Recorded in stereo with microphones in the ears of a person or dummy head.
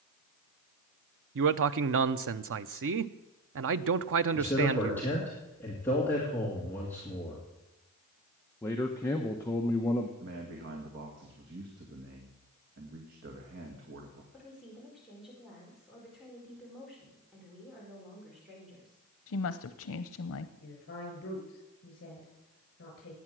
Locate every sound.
1.4 s a man speaking: 70° right (ahead or behind), 0.7 m
4.3 s a man speaking: 10° left (ahead or behind), 2 m
8.6 s a man speaking: 15° left (ahead or behind), 0.8 m
10.2 s a man speaking: 55° right (ahead or behind), 2 m
14.3 s a woman speaking: centre (ahead or behind), 4 m
19.3 s a woman speaking: 75° left (ahead or behind), 0.7 m
20.6 s a woman speaking: 60° left (ahead or behind), 7 m